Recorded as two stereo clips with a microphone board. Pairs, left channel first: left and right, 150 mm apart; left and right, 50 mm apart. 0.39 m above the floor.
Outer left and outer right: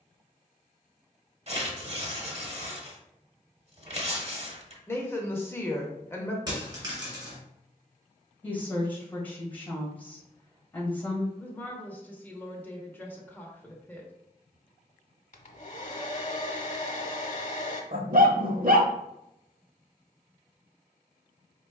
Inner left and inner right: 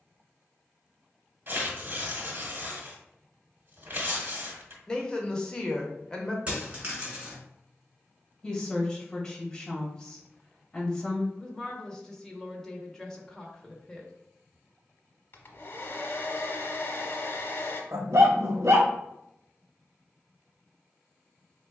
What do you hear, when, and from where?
1.5 s tearing paper: 45° right (ahead or behind), 1.2 m
4.9 s a woman speaking: 15° left (ahead or behind), 0.9 m
6.5 s a dropped coin: 30° right (ahead or behind), 1.9 m
8.4 s a woman speaking: 10° left (ahead or behind), 1.9 m
11.4 s a woman speaking: 10° left (ahead or behind), 1.0 m
15.3 s a hair dryer: 50° left (ahead or behind), 0.8 m
17.9 s a dog barking: 70° right (ahead or behind), 0.7 m